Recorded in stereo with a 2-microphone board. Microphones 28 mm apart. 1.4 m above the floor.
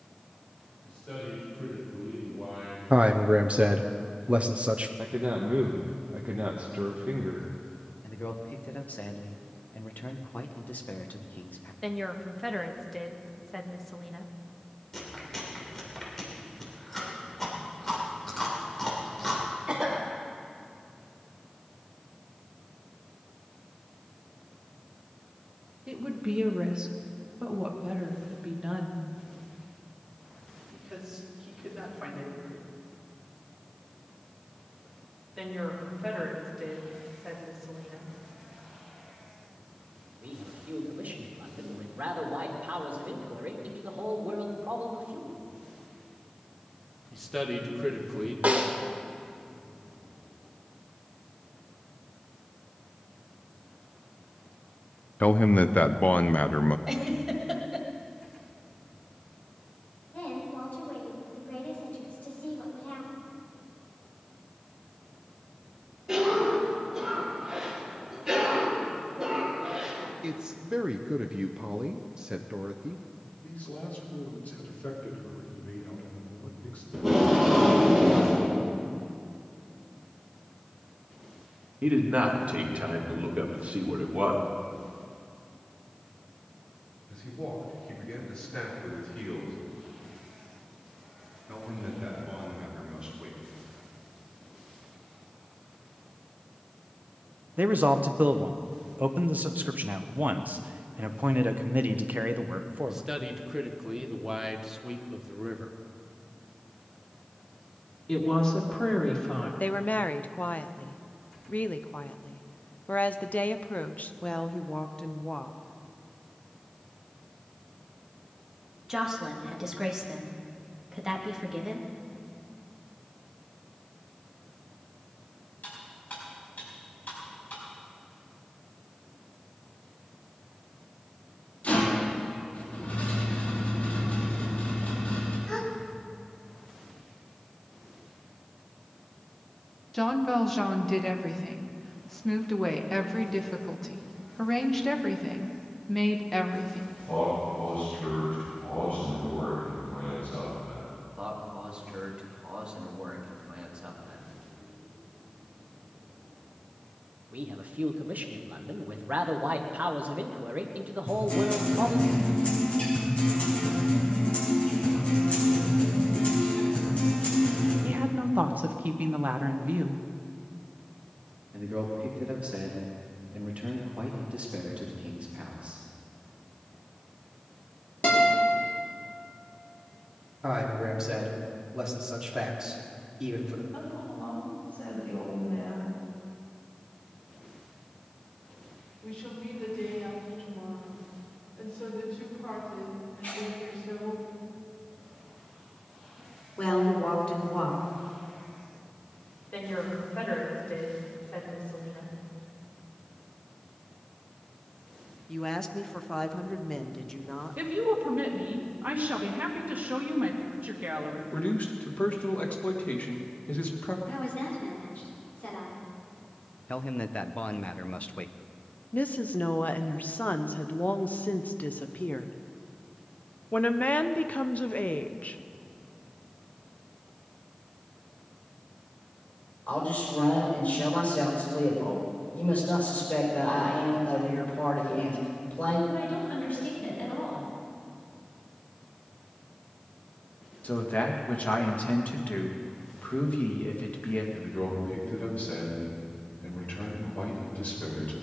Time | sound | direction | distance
0.8 | a man speaking | 45° left (ahead or behind) | 5 m
2.9 | a man speaking | 45° right (ahead or behind) | 0.5 m
5.0 | a man speaking | 60° right (ahead or behind) | 1.0 m
8.0 | a man speaking | 75° left (ahead or behind) | 1.2 m
11.8 | a woman speaking | 5° left (ahead or behind) | 1.2 m
14.9 | chewing | 15° left (ahead or behind) | 3 m
19.7 | a cough | 40° right (ahead or behind) | 3 m
25.9 | a woman speaking | 30° right (ahead or behind) | 1.6 m
30.7 | a man speaking | 10° right (ahead or behind) | 3.5 m
35.4 | a woman speaking | 5° right (ahead or behind) | 3 m
40.2 | a man speaking | 75° right (ahead or behind) | 2.5 m
47.1 | a man speaking | 5° left (ahead or behind) | 1.7 m
48.4 | a snare drum | 65° right (ahead or behind) | 2.5 m
55.2 | a man speaking | 60° left (ahead or behind) | 0.6 m
56.9 | a giggle | 10° right (ahead or behind) | 1.5 m
60.1 | a woman speaking | 70° left (ahead or behind) | 4.5 m
66.1 | a cough | 15° right (ahead or behind) | 4.5 m
70.2 | a man speaking | 30° right (ahead or behind) | 0.6 m
73.4 | a man speaking | 70° left (ahead or behind) | 3 m
76.9 | tape being pulled | 5° left (ahead or behind) | 5.5 m
81.8 | a man speaking | 55° right (ahead or behind) | 1.8 m
87.1 | a man speaking | 35° left (ahead or behind) | 4.5 m
91.5 | a man speaking | 30° right (ahead or behind) | 3.5 m
97.6 | a man speaking | 85° right | 0.8 m
102.9 | a man speaking | 15° right (ahead or behind) | 1.1 m
108.1 | a woman speaking | 35° left (ahead or behind) | 1.6 m
109.6 | a woman speaking | 60° left (ahead or behind) | 0.6 m
114.2 | a woman speaking | 25° left (ahead or behind) | 0.7 m
118.9 | a woman speaking | 15° right (ahead or behind) | 1.8 m
125.6 | cutlery clinking | 80° left | 5 m
131.6 | a rattle | 75° left (ahead or behind) | 4 m
135.5 | a gasp | 30° left (ahead or behind) | 2 m
139.9 | a woman speaking | 10° left (ahead or behind) | 1.1 m
146.9 | a man speaking | 70° left (ahead or behind) | 6.5 m
151.2 | a man speaking | 35° right (ahead or behind) | 2.5 m
157.3 | a man speaking | 70° right (ahead or behind) | 1.2 m
161.1 | a guitar | 50° left (ahead or behind) | 5.5 m
167.8 | a woman speaking | 85° right | 1.1 m
171.5 | a man speaking | 50° right (ahead or behind) | 2.5 m
178.0 | a guitar | 60° left (ahead or behind) | 3.5 m
180.4 | a man speaking | 20° right (ahead or behind) | 2.5 m
183.7 | a woman speaking | 80° left | 7 m
189.0 | a woman speaking | 45° left (ahead or behind) | 5.5 m
193.2 | tearing paper | 85° left | 7 m
196.6 | a woman speaking | 55° left (ahead or behind) | 2.5 m
199.5 | a woman speaking | 85° left | 4.5 m
205.3 | a woman speaking | 20° left (ahead or behind) | 0.9 m
207.6 | a woman speaking | 80° right | 1.8 m
211.3 | a man speaking | 60° left (ahead or behind) | 1.6 m
214.1 | a woman speaking | 75° left (ahead or behind) | 4 m
216.7 | a man speaking | 50° left (ahead or behind) | 0.6 m
218.9 | a woman speaking | 70° left (ahead or behind) | 0.7 m
223.5 | a woman speaking | 55° left (ahead or behind) | 0.6 m
229.7 | a man speaking | 70° left (ahead or behind) | 5 m
235.9 | a woman speaking | 75° left (ahead or behind) | 3.5 m
240.6 | a man speaking | 65° left (ahead or behind) | 1.8 m
244.3 | a man speaking | 75° left (ahead or behind) | 4.5 m